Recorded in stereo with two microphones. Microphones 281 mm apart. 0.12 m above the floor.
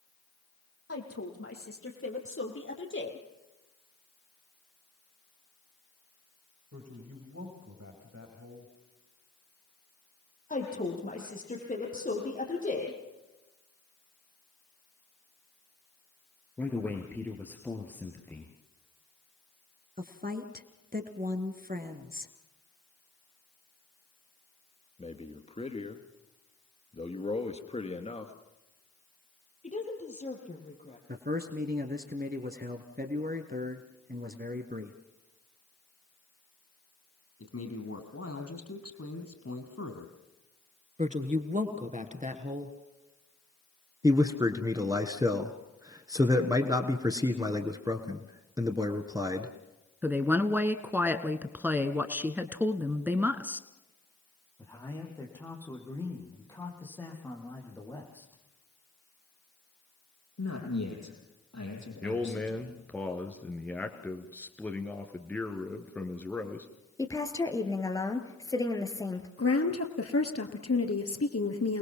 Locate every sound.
0.9 s a woman speaking: 60° left (ahead or behind), 4.5 m; by 3.2 s 40° left (ahead or behind), 3 m
6.7 s a woman speaking: 60° right (ahead or behind), 6 m
10.5 s a woman speaking: 30° left (ahead or behind), 4.5 m
16.6 s a man speaking: 5° left (ahead or behind), 2.5 m
20.0 s a woman speaking: 30° right (ahead or behind), 1.8 m
25.0 s a man speaking: 25° left (ahead or behind), 2 m
29.6 s a woman speaking: 25° left (ahead or behind), 4 m
31.1 s a man speaking: 35° right (ahead or behind), 1.4 m
37.4 s a man speaking: 55° left (ahead or behind), 4 m
41.0 s a woman speaking: 25° right (ahead or behind), 1.8 m
44.0 s a man speaking: 15° right (ahead or behind), 1.5 m
50.0 s a woman speaking: 5° right (ahead or behind), 1.1 m
54.6 s a man speaking: 10° left (ahead or behind), 5.5 m
60.4 s a man speaking: 70° left (ahead or behind), 5 m
62.0 s a man speaking: 5° left (ahead or behind), 2 m
67.0 s a woman speaking: 10° left (ahead or behind), 2.5 m
69.4 s a woman speaking: 60° left (ahead or behind), 2.5 m